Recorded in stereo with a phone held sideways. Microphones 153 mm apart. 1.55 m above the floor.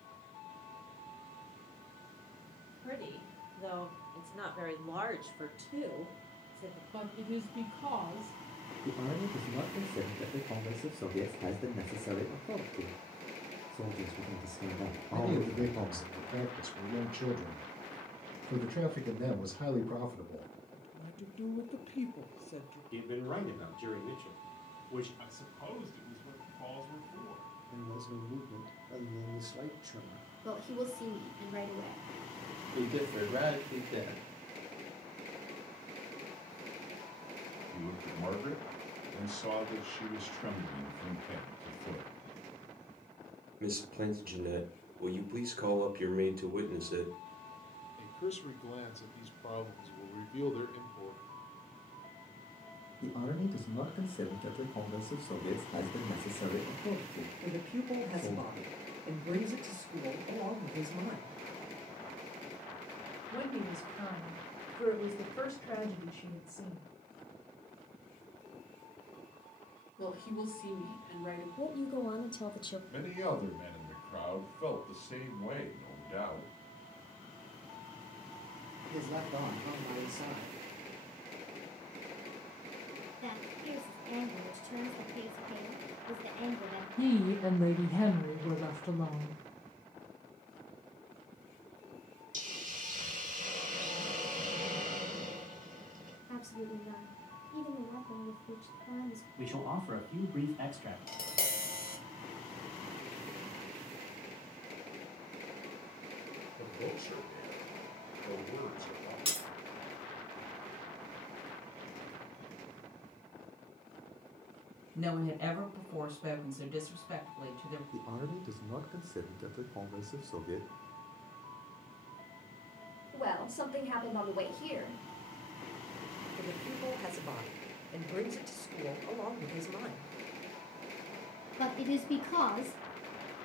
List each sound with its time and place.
2.8 s a woman speaking: 25° left (ahead or behind), 2.0 m; by 6.8 s 75° right (ahead or behind), 1.2 m
6.9 s a woman speaking: 40° right (ahead or behind), 0.6 m
8.8 s a man speaking: 5° left (ahead or behind), 0.7 m
15.1 s a man speaking: 80° right, 2 m
20.7 s a woman speaking: 45° left (ahead or behind), 0.5 m
22.9 s a man speaking: 30° left (ahead or behind), 1.5 m
25.2 s a man speaking: 25° left (ahead or behind), 2.0 m
27.7 s a man speaking: 25° right (ahead or behind), 0.9 m
30.4 s a woman speaking: 25° right (ahead or behind), 1.4 m
32.7 s a man speaking: 40° right (ahead or behind), 1.1 m
37.7 s a man speaking: 45° left (ahead or behind), 1.8 m
43.6 s a man speaking: 75° right (ahead or behind), 1.1 m
48.0 s a man speaking: 45° left (ahead or behind), 0.7 m
53.0 s a man speaking: 40° left (ahead or behind), 1.1 m
57.4 s a man speaking: 60° right (ahead or behind), 1.5 m
63.3 s a woman speaking: 10° left (ahead or behind), 0.9 m
70.0 s a woman speaking: 75° left (ahead or behind), 1.4 m
71.6 s a woman speaking: 30° left (ahead or behind), 0.5 m
72.9 s a man speaking: 45° left (ahead or behind), 1.7 m
78.9 s a man speaking: 75° right (ahead or behind), 0.8 m
83.2 s a woman speaking: 50° right (ahead or behind), 0.8 m
87.0 s a woman speaking: 20° left (ahead or behind), 0.6 m
92.3 s a hiss: 55° right (ahead or behind), 2.5 m
96.3 s a woman speaking: 45° left (ahead or behind), 0.9 m
99.4 s a man speaking: 55° right (ahead or behind), 2.0 m
101.1 s tapping: 85° left, 0.7 m
106.6 s a man speaking: 80° left, 1.3 m
109.2 s breaking glass: 40° right (ahead or behind), 1.0 m
115.0 s a woman speaking: 25° right (ahead or behind), 2 m
117.9 s a man speaking: 25° right (ahead or behind), 0.8 m
123.1 s a woman speaking: 65° left (ahead or behind), 1.4 m
126.4 s a man speaking: centre (ahead or behind), 0.9 m
131.6 s a woman speaking: 55° left (ahead or behind), 0.6 m